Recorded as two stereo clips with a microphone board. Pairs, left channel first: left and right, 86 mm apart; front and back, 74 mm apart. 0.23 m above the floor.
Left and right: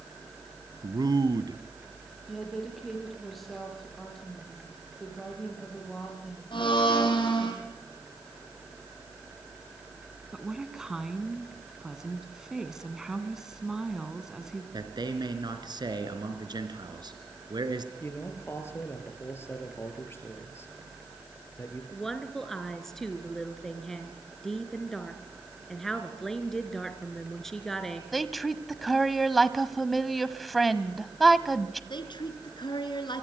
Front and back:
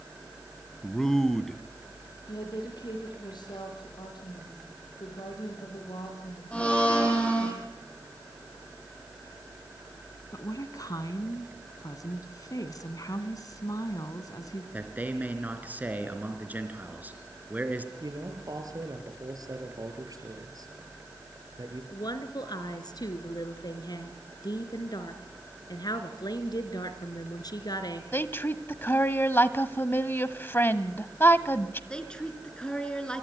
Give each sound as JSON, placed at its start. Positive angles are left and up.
{"t": 0.8, "sound": "a man speaking", "azimuth_deg": -85, "distance_m": 1.6}
{"t": 2.3, "sound": "a woman speaking", "azimuth_deg": 0, "distance_m": 7.5}
{"t": 6.5, "sound": "a blender", "azimuth_deg": 75, "distance_m": 6.5}
{"t": 10.3, "sound": "a woman speaking", "azimuth_deg": -5, "distance_m": 2.5}
{"t": 14.7, "sound": "a man speaking", "azimuth_deg": -115, "distance_m": 3.5}
{"t": 18.0, "sound": "a man speaking", "azimuth_deg": 150, "distance_m": 5.0}
{"t": 21.9, "sound": "a woman speaking", "azimuth_deg": 5, "distance_m": 3.0}
{"t": 28.1, "sound": "a woman speaking", "azimuth_deg": 0, "distance_m": 1.1}
{"t": 31.9, "sound": "a woman speaking", "azimuth_deg": 75, "distance_m": 3.5}